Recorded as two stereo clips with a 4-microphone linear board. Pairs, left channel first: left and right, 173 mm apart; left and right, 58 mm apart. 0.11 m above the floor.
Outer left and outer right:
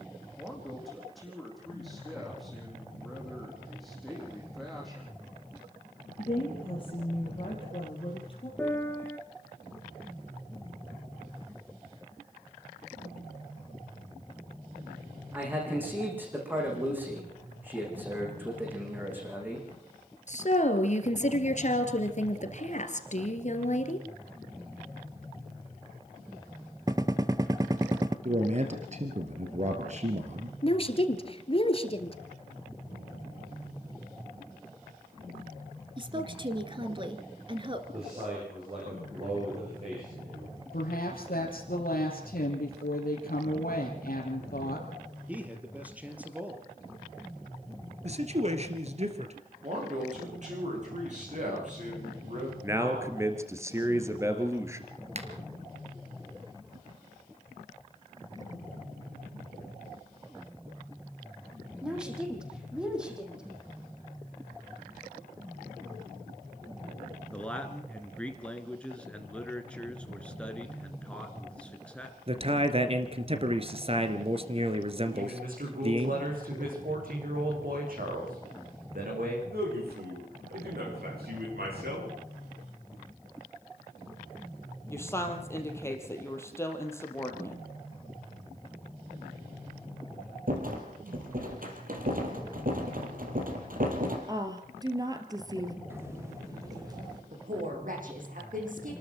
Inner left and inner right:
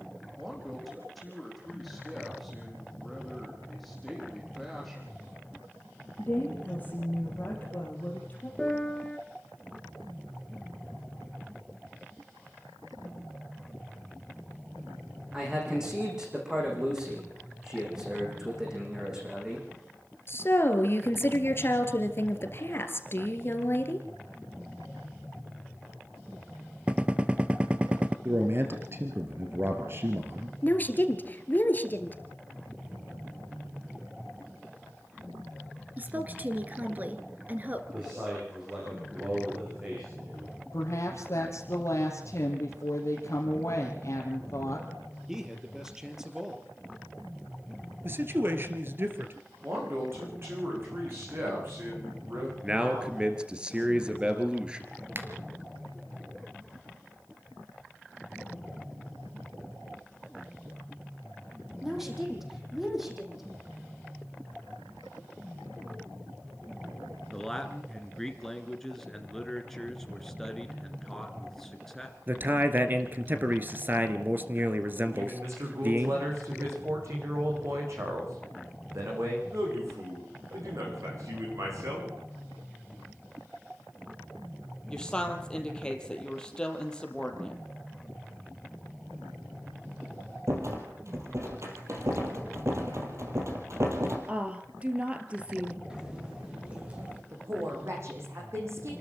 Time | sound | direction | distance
0.3 | a man speaking | centre (ahead or behind) | 4 m
6.2 | a woman speaking | 35° left (ahead or behind) | 3 m
8.6 | a piano | 15° left (ahead or behind) | 1.5 m
15.3 | a man speaking | 10° right (ahead or behind) | 7.5 m
20.3 | a woman speaking | 50° left (ahead or behind) | 2 m
26.9 | a gunshot | 20° right (ahead or behind) | 0.6 m
28.2 | a man speaking | 45° right (ahead or behind) | 1.8 m
30.6 | a woman speaking | 35° left (ahead or behind) | 1.7 m
36.0 | a woman speaking | 30° right (ahead or behind) | 1.6 m
37.9 | a man speaking | 35° right (ahead or behind) | 8.5 m
40.7 | a woman speaking | 60° left (ahead or behind) | 3 m
45.3 | a man speaking | 10° right (ahead or behind) | 3 m
48.0 | a man speaking | 45° right (ahead or behind) | 2 m
49.6 | a man speaking | 50° right (ahead or behind) | 10 m
52.6 | a man speaking | 20° right (ahead or behind) | 2 m
55.1 | a finger snap | 45° right (ahead or behind) | 1.9 m
61.8 | a woman speaking | 5° right (ahead or behind) | 4.5 m
67.3 | a man speaking | 5° left (ahead or behind) | 1.6 m
72.3 | a man speaking | 40° right (ahead or behind) | 1.6 m
75.1 | a man speaking | 60° right (ahead or behind) | 8 m
79.5 | a man speaking | 75° right (ahead or behind) | 10 m
84.9 | a woman speaking | 15° left (ahead or behind) | 2.5 m
90.5 | a rattle | 60° right (ahead or behind) | 3.5 m
94.3 | a woman speaking | 25° right (ahead or behind) | 2.0 m
95.9 | footsteps | 15° right (ahead or behind) | 5 m
97.3 | a woman speaking | 55° right (ahead or behind) | 6.5 m